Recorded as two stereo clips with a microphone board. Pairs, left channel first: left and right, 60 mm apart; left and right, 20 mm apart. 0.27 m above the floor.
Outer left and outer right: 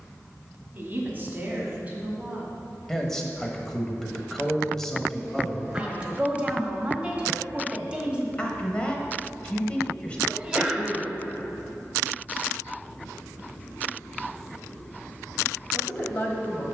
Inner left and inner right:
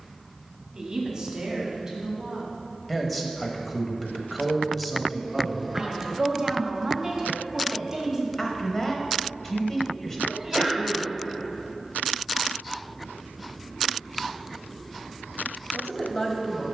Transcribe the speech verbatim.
He even stared for too long. Hence, I concluded that the color was something other. Like to go down on Monday to report that Davy. After that, do you think you're still here? What was it like for both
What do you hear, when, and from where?
0.7 s a woman speaking: 35° right (ahead or behind), 1.4 m; by 2.5 s 20° right (ahead or behind), 2 m
2.9 s a man speaking: 5° left (ahead or behind), 1.0 m
5.7 s a woman speaking: 20° right (ahead or behind), 1.4 m
8.4 s a woman speaking: 20° left (ahead or behind), 1.0 m
10.3 s a sneeze: 15° right (ahead or behind), 1.1 m
15.7 s a man speaking: 30° left (ahead or behind), 1.1 m